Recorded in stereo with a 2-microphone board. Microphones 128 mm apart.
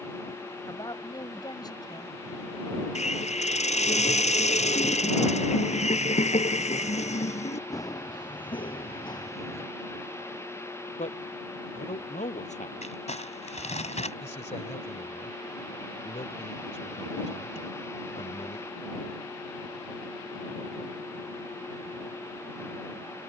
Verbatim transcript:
About you, don't you care? But I don't know what's happening. This is a heavy hour. Nobody else will be able to make it. The minute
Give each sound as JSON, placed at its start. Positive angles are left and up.
{"t": 0.7, "sound": "a woman speaking", "side_deg": 35}
{"t": 3.0, "sound": "a hiss", "side_deg": 75}
{"t": 7.7, "sound": "running footsteps", "side_deg": 30}
{"t": 11.0, "sound": "a man speaking", "side_deg": 85}
{"t": 12.8, "sound": "crumpling", "side_deg": 70}
{"t": 14.2, "sound": "a man speaking", "side_deg": 75}